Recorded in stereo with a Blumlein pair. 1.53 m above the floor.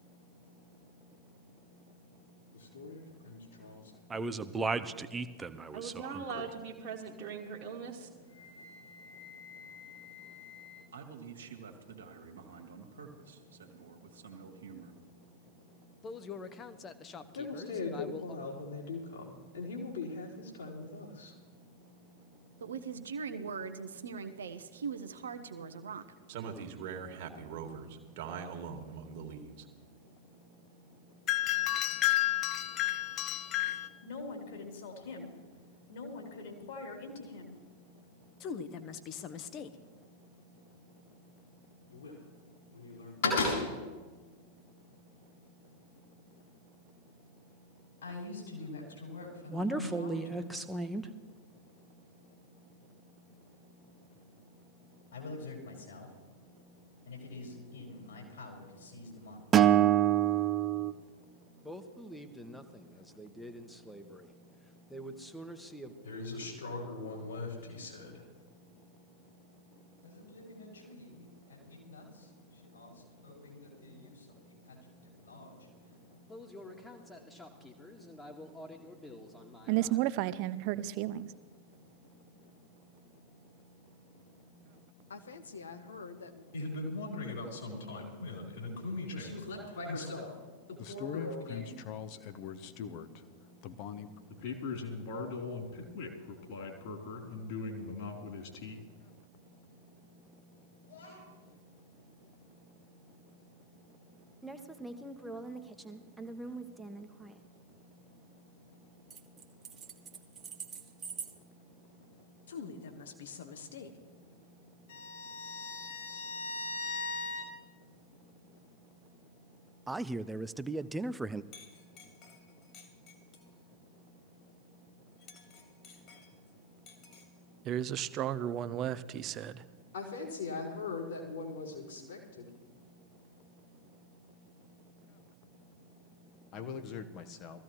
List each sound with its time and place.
2.5 s a man speaking: 70° left, 4 m
4.1 s a man speaking: 15° right, 0.8 m
5.7 s a woman speaking: 40° right, 1.8 m
8.2 s a flute: 70° left, 9 m
10.9 s a man speaking: 70° right, 2 m
16.0 s a man speaking: 25° left, 1.0 m
17.4 s a woman speaking: 65° left, 4 m
22.6 s a woman speaking: 70° right, 1.0 m
26.3 s a man speaking: 50° right, 2 m
31.3 s a doorbell: 30° left, 0.6 m
34.0 s a woman speaking: 55° left, 3.5 m
38.4 s a woman speaking: 35° left, 1.1 m
41.9 s a man speaking: 70° left, 5 m
43.2 s a door slam: 60° left, 5 m
48.0 s a woman speaking: 70° left, 6.5 m
49.5 s a woman speaking: 5° right, 1.2 m
55.1 s a man speaking: 65° left, 5 m
59.5 s a guitar: 25° right, 0.6 m
61.6 s a man speaking: 5° left, 1.2 m
66.0 s a man speaking: 70° left, 5.5 m
70.0 s a man speaking: 70° left, 6.5 m
76.3 s a man speaking: 15° left, 1.7 m
79.7 s a woman speaking: 45° right, 0.6 m
85.1 s a woman speaking: 70° left, 1.2 m
86.5 s a man speaking: 60° left, 4 m
89.1 s a man speaking: 60° left, 5.5 m
90.8 s a man speaking: 45° left, 1.1 m
94.3 s a man speaking: 50° left, 3.5 m
100.8 s a child speaking: 65° left, 5 m
104.4 s a woman speaking: 5° right, 1.2 m
109.1 s keys jangling: 25° right, 1.5 m
112.5 s a woman speaking: 60° left, 1.5 m
114.9 s a violin: 60° left, 4 m
119.9 s a man speaking: 10° right, 0.5 m
121.5 s a clink: 35° left, 2.5 m
127.7 s a man speaking: 35° right, 0.7 m
129.9 s a woman speaking: 70° left, 4.5 m
136.5 s a man speaking: 35° left, 1.2 m